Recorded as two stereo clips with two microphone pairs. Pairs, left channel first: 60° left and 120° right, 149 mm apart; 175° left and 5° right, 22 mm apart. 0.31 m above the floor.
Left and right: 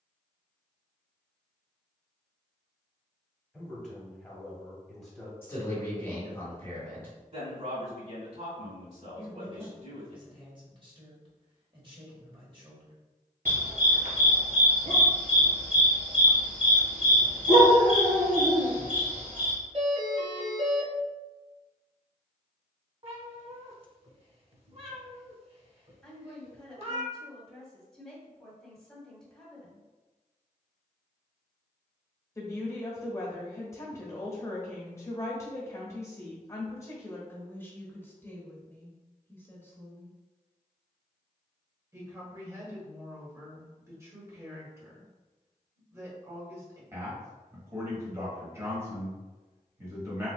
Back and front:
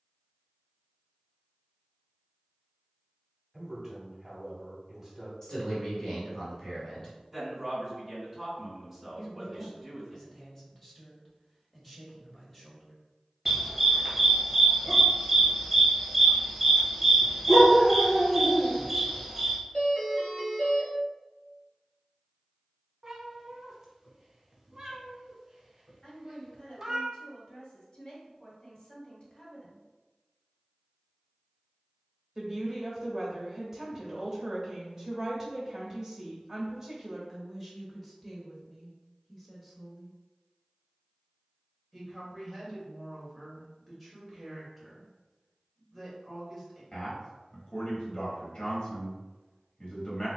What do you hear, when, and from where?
3.5 s a man speaking: 30° right, 1.5 m
5.4 s a man speaking: 125° left, 1.9 m
7.3 s a man speaking: 95° right, 1.9 m
9.2 s a man speaking: 130° right, 1.4 m
13.4 s a dog barking: 95° right, 1.7 m
19.7 s a doorbell: 140° right, 1.8 m
23.0 s a cat meowing: 75° right, 0.9 m
26.0 s a woman speaking: 145° left, 1.5 m
32.4 s a woman speaking: 30° left, 1.4 m
37.3 s a woman speaking: 100° left, 0.9 m
41.9 s a woman speaking: 100° right, 1.5 m
46.9 s a man speaking: straight behind, 1.3 m